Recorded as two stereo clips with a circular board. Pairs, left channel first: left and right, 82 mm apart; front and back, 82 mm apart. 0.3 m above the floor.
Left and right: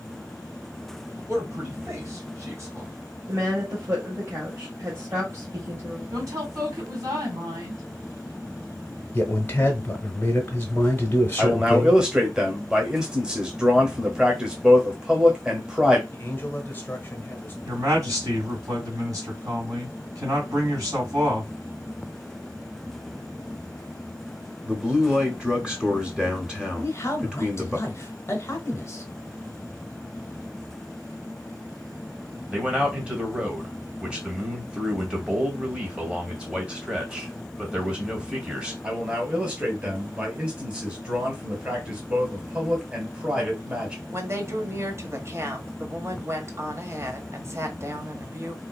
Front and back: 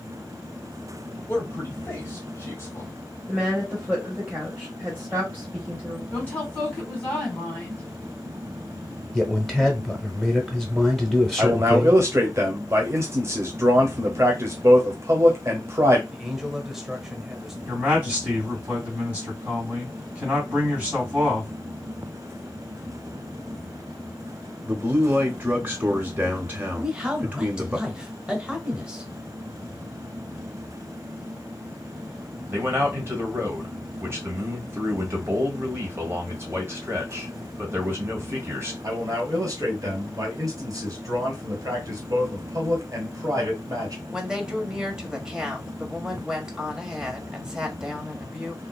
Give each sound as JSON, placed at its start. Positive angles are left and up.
{"t": 1.3, "sound": "a man speaking", "azimuth_deg": -45, "distance_m": 1.7}
{"t": 3.3, "sound": "a woman speaking", "azimuth_deg": -120, "distance_m": 1.5}
{"t": 6.1, "sound": "a woman speaking", "azimuth_deg": -70, "distance_m": 2.0}
{"t": 9.1, "sound": "a man speaking", "azimuth_deg": 80, "distance_m": 1.0}
{"t": 11.4, "sound": "a man speaking", "azimuth_deg": -165, "distance_m": 1.1}
{"t": 16.1, "sound": "a man speaking", "azimuth_deg": 105, "distance_m": 0.9}
{"t": 17.6, "sound": "a man speaking", "azimuth_deg": -115, "distance_m": 2.5}
{"t": 24.6, "sound": "a man speaking", "azimuth_deg": -155, "distance_m": 0.9}
{"t": 26.8, "sound": "a man speaking", "azimuth_deg": 110, "distance_m": 1.1}
{"t": 32.5, "sound": "a man speaking", "azimuth_deg": -160, "distance_m": 1.5}
{"t": 38.8, "sound": "a man speaking", "azimuth_deg": -155, "distance_m": 2.0}
{"t": 44.1, "sound": "a woman speaking", "azimuth_deg": -105, "distance_m": 1.0}